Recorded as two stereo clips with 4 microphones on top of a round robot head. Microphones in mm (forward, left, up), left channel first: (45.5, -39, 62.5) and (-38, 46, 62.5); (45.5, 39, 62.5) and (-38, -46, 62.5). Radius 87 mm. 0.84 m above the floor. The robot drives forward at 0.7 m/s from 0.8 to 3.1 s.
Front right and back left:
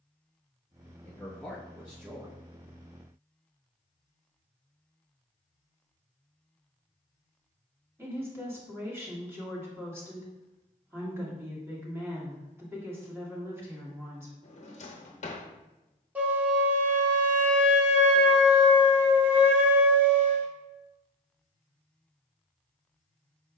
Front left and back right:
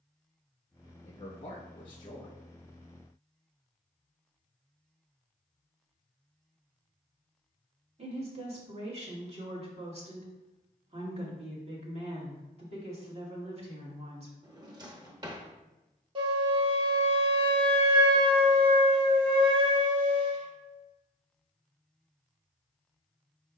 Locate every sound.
1.0 s a man speaking: 30° left, 1.2 m; by 2.3 s 95° left, 0.8 m
8.0 s a woman speaking: 155° right, 1.7 m
14.4 s a drawer: 75° right, 0.8 m
16.1 s a flute: 155° right, 1.0 m